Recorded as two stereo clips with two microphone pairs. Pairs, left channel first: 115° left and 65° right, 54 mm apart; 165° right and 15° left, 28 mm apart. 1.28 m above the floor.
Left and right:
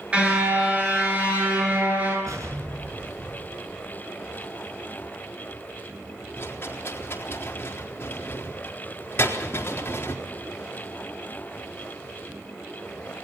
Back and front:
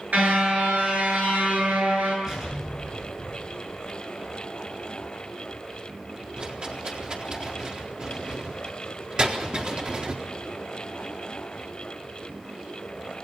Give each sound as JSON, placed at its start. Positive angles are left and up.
{"t": 0.1, "sound": "a car horn", "azimuth_deg": 0, "distance_m": 9.0}
{"t": 2.3, "sound": "an explosion", "azimuth_deg": -55, "distance_m": 7.5}
{"t": 6.4, "sound": "a rattle", "azimuth_deg": 70, "distance_m": 4.0}